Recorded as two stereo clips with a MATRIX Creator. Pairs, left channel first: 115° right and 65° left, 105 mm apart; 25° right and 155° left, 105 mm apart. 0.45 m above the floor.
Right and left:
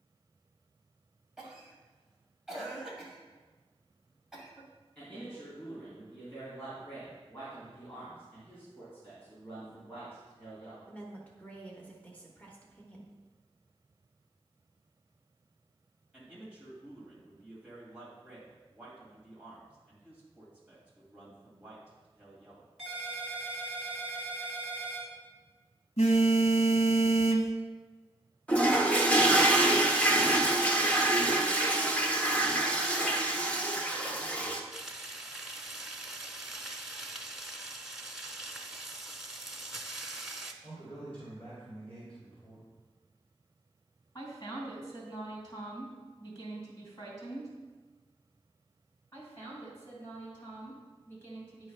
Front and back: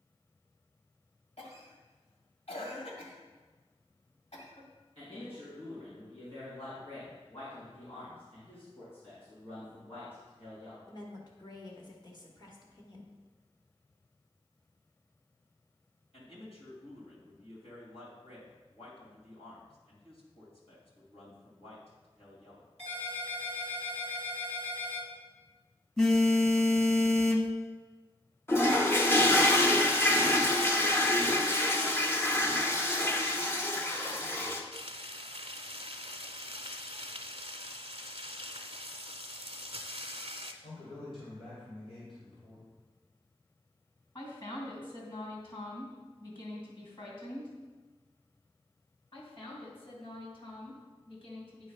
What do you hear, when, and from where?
1.4 s a cough: 15° right, 2.0 m
5.0 s a man speaking: 40° right, 3.5 m
10.9 s a woman speaking: 40° right, 1.2 m
16.1 s a man speaking: 10° right, 2.5 m
22.8 s a ringtone: 25° right, 3.5 m
26.0 s a phone buzzing: 110° right, 0.8 m
28.5 s a toilet flushing: 55° right, 0.9 m
34.7 s frying: 155° left, 0.6 m
40.6 s a man speaking: 40° right, 2 m
44.1 s a woman speaking: 60° right, 3 m
49.1 s a woman speaking: 45° right, 3 m